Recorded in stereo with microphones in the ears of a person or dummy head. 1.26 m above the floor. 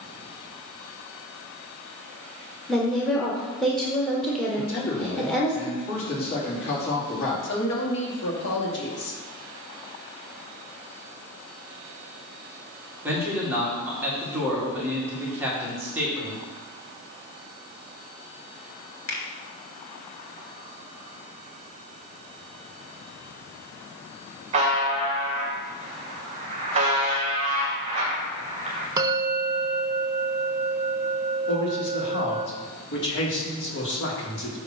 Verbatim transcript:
Then they were off. They two alone together again, and Ellis... And first and second cuts off the route. So no need for apologies. Ventured a knock at the door opening into the captain's stateroom. Or it is the heart which hastens or slackens its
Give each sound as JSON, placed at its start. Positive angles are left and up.
{"t": 2.7, "sound": "a woman speaking", "side_deg": 0, "distance_m": 0.9}
{"t": 4.5, "sound": "a man speaking", "side_deg": 50, "distance_m": 2.5}
{"t": 7.4, "sound": "a woman speaking", "side_deg": 65, "distance_m": 2.0}
{"t": 13.0, "sound": "a man speaking", "side_deg": -5, "distance_m": 2.0}
{"t": 19.1, "sound": "a finger snap", "side_deg": 75, "distance_m": 1.9}
{"t": 24.5, "sound": "a buzzer", "side_deg": -30, "distance_m": 1.4}
{"t": 29.0, "sound": "a bell", "side_deg": -20, "distance_m": 0.7}
{"t": 31.5, "sound": "a man speaking", "side_deg": 65, "distance_m": 2.0}